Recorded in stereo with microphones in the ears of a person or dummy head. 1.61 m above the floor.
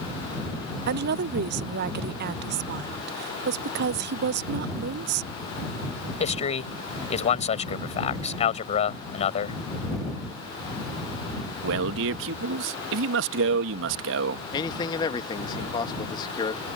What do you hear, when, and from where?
0.9 s a woman speaking: 55° right (ahead or behind)
6.2 s a man speaking: 40° left (ahead or behind)
11.6 s a man speaking: 70° right (ahead or behind)
14.5 s a man speaking: 25° left (ahead or behind)